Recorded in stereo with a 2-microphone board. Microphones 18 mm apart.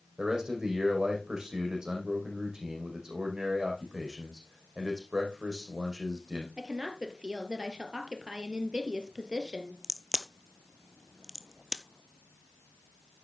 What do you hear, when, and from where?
0.2 s a man speaking: 40° right (ahead or behind), 5 m
6.6 s a woman speaking: 50° right (ahead or behind), 2.5 m
9.8 s a crack: 10° right (ahead or behind), 0.8 m